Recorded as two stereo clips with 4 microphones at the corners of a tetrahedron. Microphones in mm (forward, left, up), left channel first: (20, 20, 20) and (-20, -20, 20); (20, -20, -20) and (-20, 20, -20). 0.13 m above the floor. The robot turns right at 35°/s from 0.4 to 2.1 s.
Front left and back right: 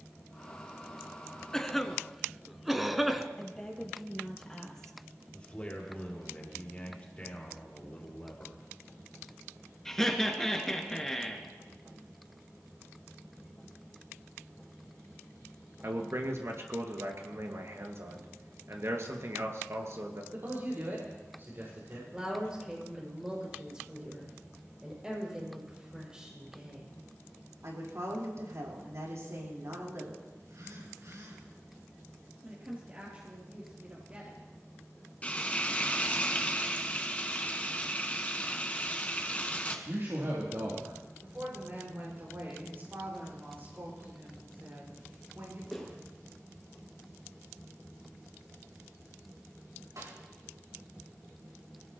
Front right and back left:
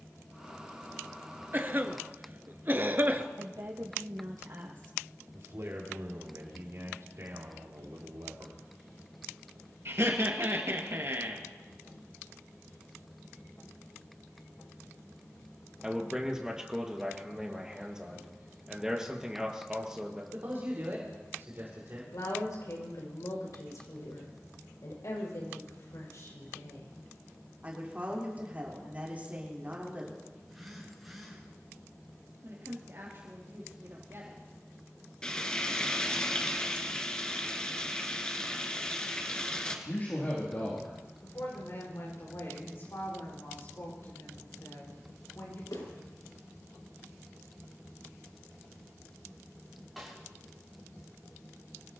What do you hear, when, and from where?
1.5 s a cough: 120° left, 1.3 m; by 3.3 s 140° left, 1.3 m
3.4 s a woman speaking: 125° left, 3.5 m
5.3 s a man speaking: 110° left, 4 m
9.8 s laughter: 125° left, 2.5 m
15.8 s a man speaking: 150° right, 2.5 m
20.3 s a man speaking: straight behind, 5.5 m
22.1 s a woman speaking: 60° right, 6.5 m
27.6 s a woman speaking: 160° right, 6 m
30.4 s a phone buzzing: 135° right, 7.5 m
32.4 s a woman speaking: 165° left, 3.5 m
35.2 s frying: 10° left, 1.7 m
39.9 s a man speaking: 100° right, 4.5 m
41.2 s a woman speaking: 85° right, 8 m
45.7 s footsteps: 45° right, 6.5 m
50.0 s a snare drum: 135° right, 7.5 m